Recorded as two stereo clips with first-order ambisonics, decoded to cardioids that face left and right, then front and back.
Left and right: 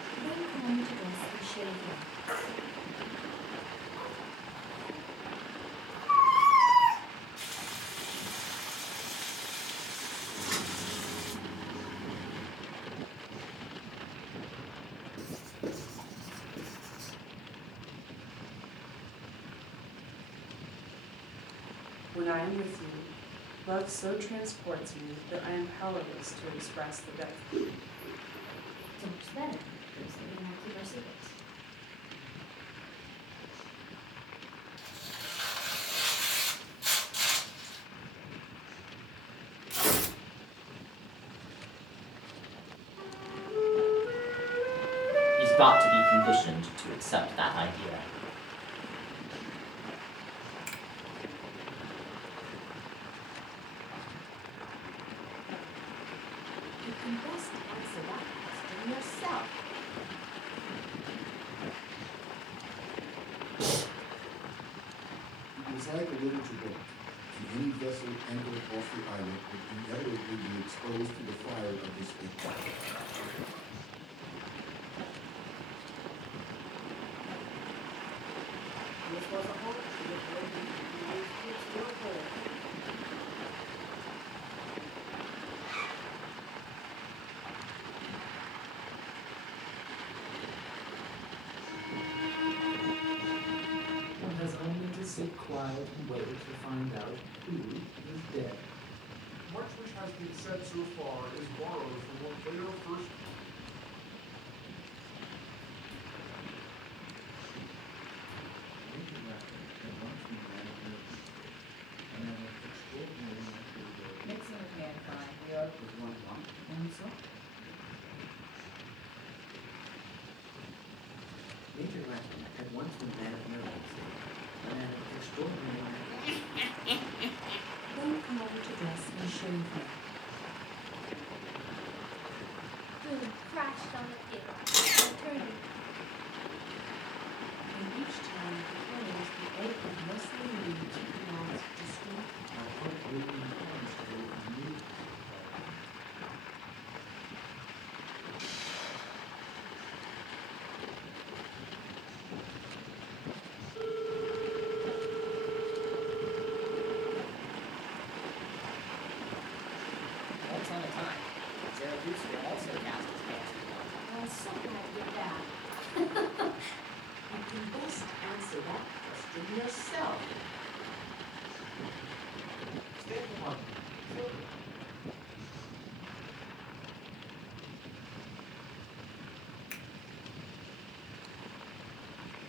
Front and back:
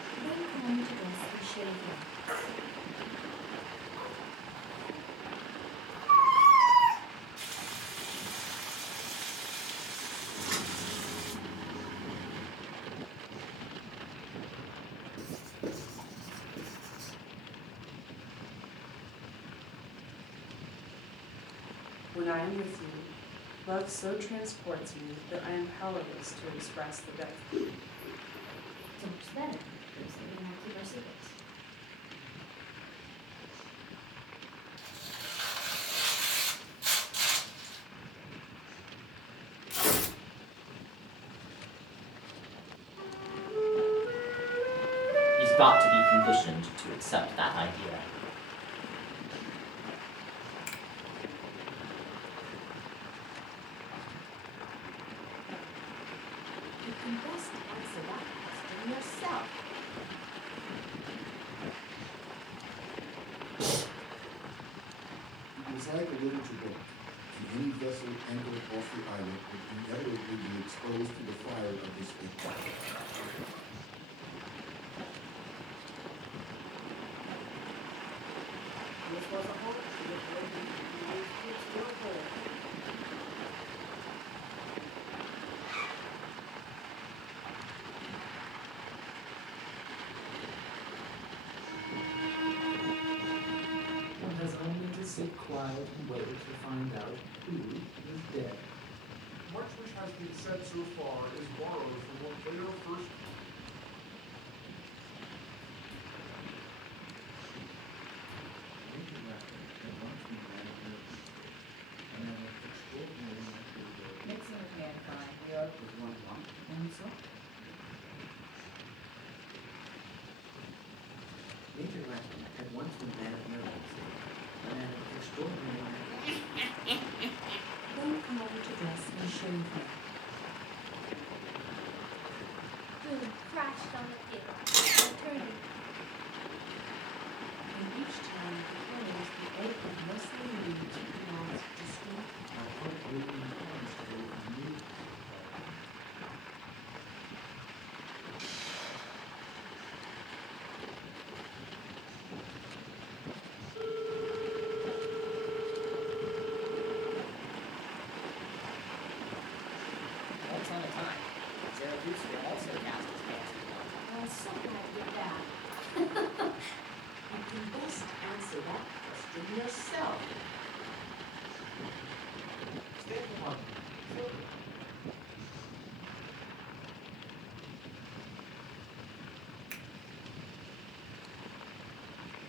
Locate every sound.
0.2 s a woman speaking: 170° right, 1.3 m
2.3 s a baby crying: 165° left, 1.9 m
7.4 s frying: 165° left, 1.6 m
10.3 s a splash: 165° right, 1.3 m
15.2 s writing: 160° right, 1.0 m
22.1 s a woman speaking: 65° right, 0.9 m
27.5 s scissors: 30° right, 0.5 m
29.0 s a woman speaking: straight behind, 1.8 m
34.8 s tearing paper: 175° left, 1.8 m
39.7 s tearing paper: 25° right, 0.9 m
43.0 s a flute: 175° right, 1.2 m
45.4 s a man speaking: 140° right, 1.7 m
50.7 s a finger snap: 15° right, 0.8 m
56.8 s a woman speaking: 160° right, 0.6 m
63.6 s breathing: 135° right, 0.8 m
65.6 s a man speaking: 175° right, 1.6 m
72.4 s a splash: 145° left, 1.0 m
79.1 s a man speaking: 165° right, 1.0 m
85.6 s a zipper: 140° right, 1.4 m
91.6 s a violin: 165° right, 1.5 m
94.2 s a man speaking: 165° right, 1.7 m
99.5 s a man speaking: 145° right, 2 m
103.2 s a cupboard door: 55° left, 1.1 m
108.9 s a man speaking: 140° right, 1.7 m
114.2 s a woman speaking: 170° left, 1.1 m
115.8 s a man speaking: 160° left, 1.9 m
121.7 s a man speaking: 95° left, 0.9 m
126.1 s laughter: 125° left, 0.6 m
127.9 s a woman speaking: 155° right, 0.6 m
133.0 s a woman speaking: 165° right, 0.8 m
134.7 s a camera shutter: 160° left, 0.7 m
137.7 s a woman speaking: 170° left, 0.9 m
142.5 s a man speaking: 135° right, 1.5 m
148.4 s a hiss: 145° left, 1.0 m
153.8 s a ringtone: straight behind, 1.9 m
160.5 s a man speaking: 15° left, 0.6 m
164.1 s a woman speaking: 165° right, 1.4 m
165.7 s a giggle: 95° left, 1.3 m
167.3 s a woman speaking: 160° right, 1.8 m
173.0 s a man speaking: 155° right, 2 m
179.7 s a finger snap: 135° left, 0.6 m